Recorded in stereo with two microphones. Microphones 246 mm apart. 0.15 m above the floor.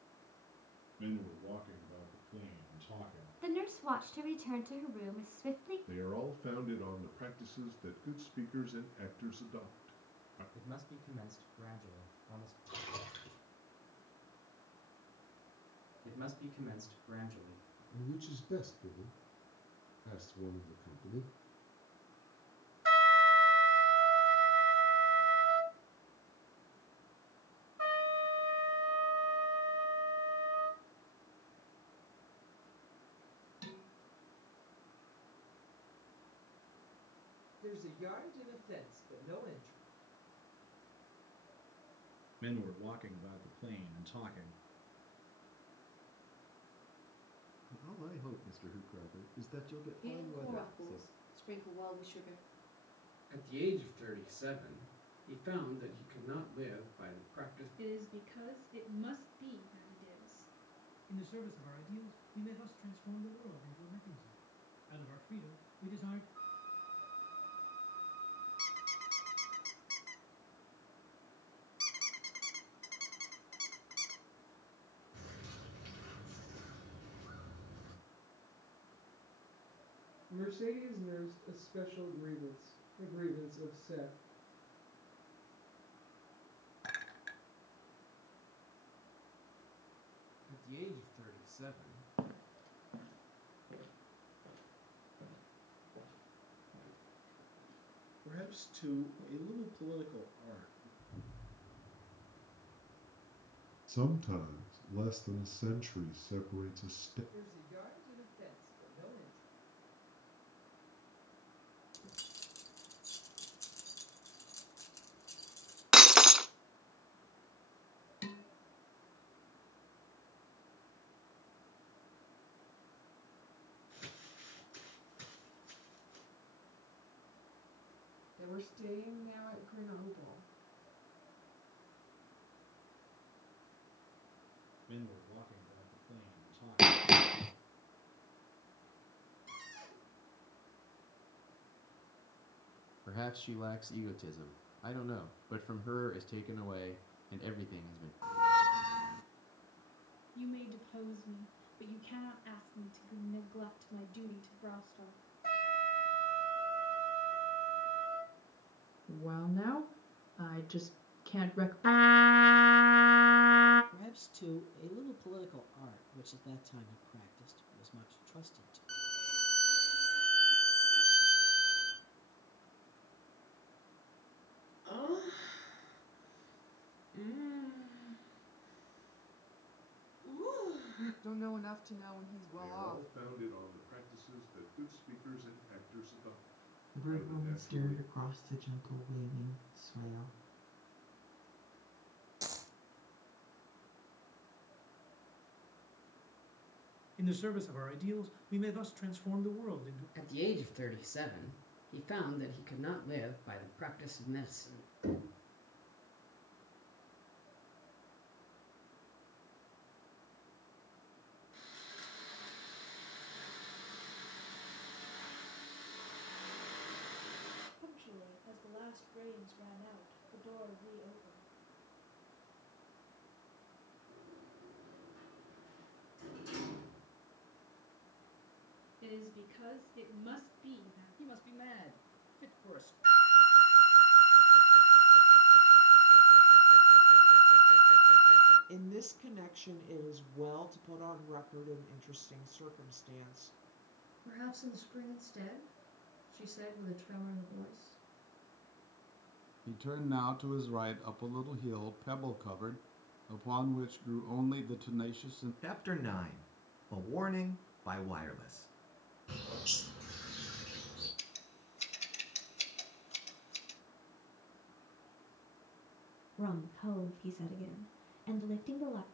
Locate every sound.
1.0 s a man speaking: 65° right (ahead or behind), 4.5 m
3.4 s a woman speaking: 5° right (ahead or behind), 1.7 m
5.9 s a man speaking: 40° right (ahead or behind), 1.9 m
10.5 s a man speaking: 15° right (ahead or behind), 2.5 m
12.7 s a splash: 55° left (ahead or behind), 3.5 m
16.0 s a man speaking: 75° right (ahead or behind), 5.5 m
17.9 s a man speaking: 60° left (ahead or behind), 3 m
22.9 s a trumpet: 55° right (ahead or behind), 1.2 m
27.8 s a trumpet: 85° right, 5.5 m
33.6 s dishes clattering: 75° right (ahead or behind), 4 m
37.6 s a woman speaking: 70° right (ahead or behind), 8 m
42.4 s a man speaking: 55° right (ahead or behind), 1.9 m
47.7 s a man speaking: 5° left (ahead or behind), 1.6 m
50.0 s a woman speaking: 40° left (ahead or behind), 4.5 m
53.3 s a man speaking: 65° right (ahead or behind), 8.5 m
57.8 s a woman speaking: 50° right (ahead or behind), 4 m
61.1 s a man speaking: 50° left (ahead or behind), 3 m
66.3 s a flute: 75° right (ahead or behind), 7.5 m
68.6 s a squeak: 65° left (ahead or behind), 0.6 m
75.1 s a bird: 80° right, 8.5 m
80.3 s a woman speaking: 50° right (ahead or behind), 3.5 m
86.8 s a clink: 45° left (ahead or behind), 0.9 m
90.5 s a man speaking: 15° right (ahead or behind), 1.7 m
92.2 s footsteps: 70° right (ahead or behind), 0.9 m; by 99.2 s 60° right (ahead or behind), 8.5 m
98.2 s a man speaking: 55° right (ahead or behind), 2.5 m
101.0 s an explosion: 25° left (ahead or behind), 2.5 m
103.9 s a man speaking: 35° right (ahead or behind), 1.3 m
107.3 s a woman speaking: 75° right (ahead or behind), 10 m
111.9 s keys jangling: 15° left (ahead or behind), 1.2 m
115.9 s breaking glass: 5° right (ahead or behind), 0.6 m
118.2 s dishes clattering: 55° left (ahead or behind), 1.7 m
123.9 s crumpling: 80° right, 8 m
128.4 s a woman speaking: 75° right (ahead or behind), 4.5 m
134.9 s a man speaking: 60° right (ahead or behind), 5 m
136.8 s hammering: 5° right (ahead or behind), 0.7 m
139.5 s a cupboard door: 50° right (ahead or behind), 2.5 m
143.1 s a man speaking: 20° left (ahead or behind), 1.1 m
148.2 s a squeak: 85° left, 0.7 m
150.3 s a woman speaking: 55° left (ahead or behind), 3 m
155.4 s a trumpet: 35° left (ahead or behind), 3.5 m
159.1 s a woman speaking: 15° left (ahead or behind), 2 m
161.8 s a trumpet: 55° left (ahead or behind), 0.7 m
163.9 s a man speaking: 25° left (ahead or behind), 1.2 m
168.9 s a violin: 60° right (ahead or behind), 1.4 m
174.8 s laughter: 45° left (ahead or behind), 2.5 m
181.2 s a woman speaking: 15° left (ahead or behind), 1.3 m
182.6 s a man speaking: 75° right (ahead or behind), 6.5 m
186.9 s a woman speaking: 75° right (ahead or behind), 5 m
192.4 s a dropped coin: 15° right (ahead or behind), 0.9 m
197.2 s a man speaking: centre (ahead or behind), 2.5 m
200.2 s a man speaking: 55° left (ahead or behind), 3 m
205.0 s knocking: 80° right, 5 m
211.5 s sawing: 55° left (ahead or behind), 2.5 m
217.8 s a woman speaking: 30° right (ahead or behind), 4.5 m
224.1 s a sliding door: 70° right (ahead or behind), 10 m
229.0 s a woman speaking: 55° right (ahead or behind), 4.5 m
231.2 s a man speaking: 30° left (ahead or behind), 1.7 m
233.0 s a flute: 35° right (ahead or behind), 0.5 m
238.7 s a woman speaking: 30° right (ahead or behind), 1.6 m
244.2 s a woman speaking: 50° right (ahead or behind), 7.5 m
249.7 s a man speaking: 20° right (ahead or behind), 1.1 m
255.6 s a man speaking: 10° left (ahead or behind), 2 m
259.3 s a bird: 85° right, 6.5 m
261.2 s scissors: 25° left (ahead or behind), 0.8 m
266.4 s a woman speaking: 30° left (ahead or behind), 1.6 m